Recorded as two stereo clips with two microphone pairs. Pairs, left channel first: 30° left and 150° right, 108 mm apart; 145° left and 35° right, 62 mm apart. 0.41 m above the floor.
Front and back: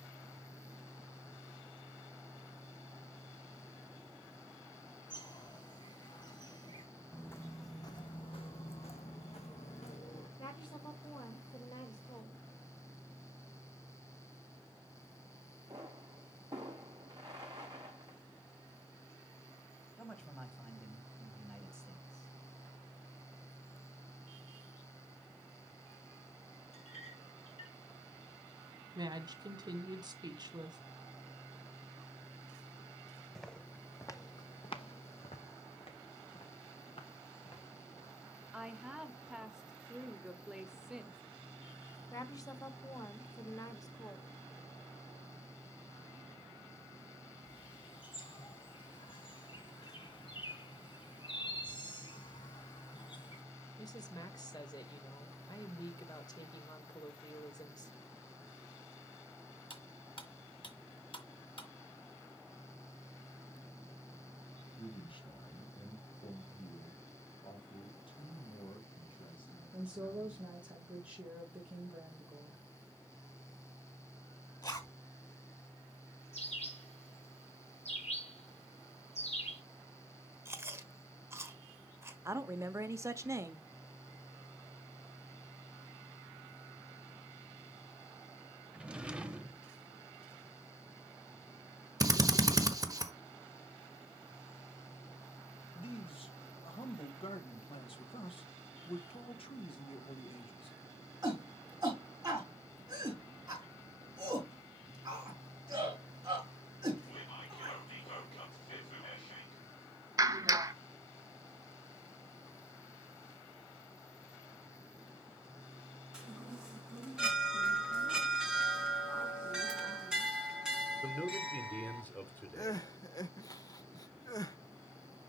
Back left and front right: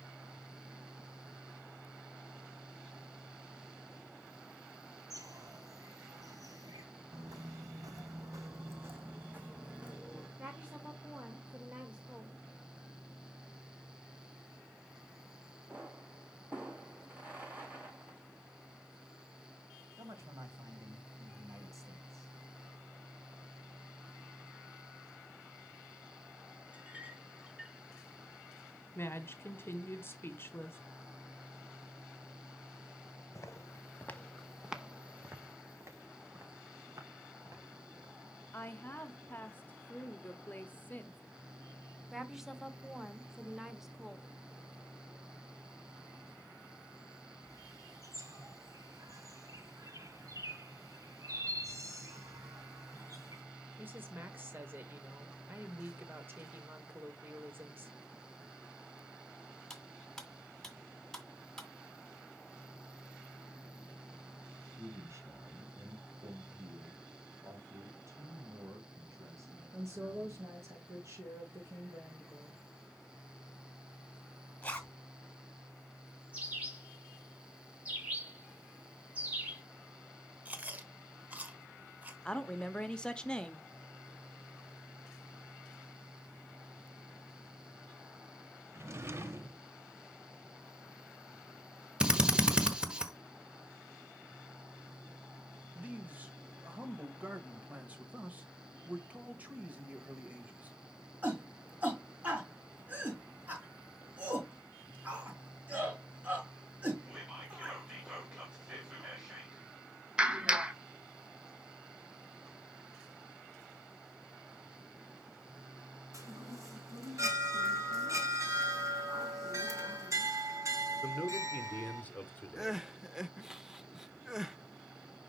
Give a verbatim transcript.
Wrap yourself up warm, for the night is cold. How much am I finding in the United States? Madge continued speechless. I have passed through your place since. Wrap yourself up warm, for the night is cold. Missus Max says it, you know. I am weak about taking on colloquialisms. And so those knights had great share of the king's and gold. I don't remember any such name. These humble garden plants with us were tall trees in the early ages. The noted Indians of today.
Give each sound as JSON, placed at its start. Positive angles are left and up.
{"t": 5.1, "sound": "a bird", "azimuth_deg": -15, "distance_m": 1.5}
{"t": 7.1, "sound": "footsteps", "azimuth_deg": -40, "distance_m": 1.5}
{"t": 10.4, "sound": "a woman speaking", "azimuth_deg": 25, "distance_m": 1.8}
{"t": 15.7, "sound": "a pop", "azimuth_deg": -95, "distance_m": 4.5}
{"t": 20.0, "sound": "a man speaking", "azimuth_deg": -50, "distance_m": 2.5}
{"t": 26.7, "sound": "a clink", "azimuth_deg": 40, "distance_m": 6.0}
{"t": 28.9, "sound": "a woman speaking", "azimuth_deg": 180, "distance_m": 1.2}
{"t": 33.4, "sound": "footsteps", "azimuth_deg": 120, "distance_m": 1.0}
{"t": 38.5, "sound": "a woman speaking", "azimuth_deg": 135, "distance_m": 0.9}
{"t": 42.1, "sound": "a woman speaking", "azimuth_deg": 45, "distance_m": 1.5}
{"t": 47.4, "sound": "a bird", "azimuth_deg": -5, "distance_m": 2.0}
{"t": 53.8, "sound": "a woman speaking", "azimuth_deg": 5, "distance_m": 1.7}
{"t": 59.7, "sound": "cutlery clinking", "azimuth_deg": 65, "distance_m": 2.0}
{"t": 64.8, "sound": "a man speaking", "azimuth_deg": 0, "distance_m": 2.0}
{"t": 69.7, "sound": "a woman speaking", "azimuth_deg": -80, "distance_m": 4.0}
{"t": 74.6, "sound": "a zipper", "azimuth_deg": 80, "distance_m": 2.5}
{"t": 76.3, "sound": "a bird", "azimuth_deg": 35, "distance_m": 5.5}
{"t": 80.5, "sound": "chewing", "azimuth_deg": -90, "distance_m": 1.0}
{"t": 82.2, "sound": "a man speaking", "azimuth_deg": -160, "distance_m": 0.9}
{"t": 88.7, "sound": "a drawer", "azimuth_deg": -70, "distance_m": 0.8}
{"t": 92.0, "sound": "a drill", "azimuth_deg": -105, "distance_m": 1.1}
{"t": 95.8, "sound": "a man speaking", "azimuth_deg": 30, "distance_m": 1.9}
{"t": 101.2, "sound": "a shout", "azimuth_deg": -100, "distance_m": 5.0}
{"t": 107.1, "sound": "whispering", "azimuth_deg": 40, "distance_m": 1.8}
{"t": 110.2, "sound": "a clap", "azimuth_deg": -105, "distance_m": 0.8}
{"t": 116.1, "sound": "a chime", "azimuth_deg": -65, "distance_m": 3.0}
{"t": 121.0, "sound": "a man speaking", "azimuth_deg": 100, "distance_m": 1.1}
{"t": 122.6, "sound": "crying", "azimuth_deg": 50, "distance_m": 0.6}